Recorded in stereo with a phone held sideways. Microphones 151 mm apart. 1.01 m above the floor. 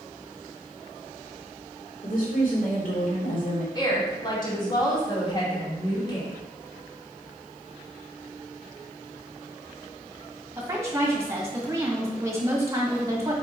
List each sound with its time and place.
2.0 s a woman speaking: 65° left (ahead or behind), 2.5 m
3.8 s a woman speaking: 30° left (ahead or behind), 2.5 m
10.6 s a woman speaking: 20° right (ahead or behind), 1.9 m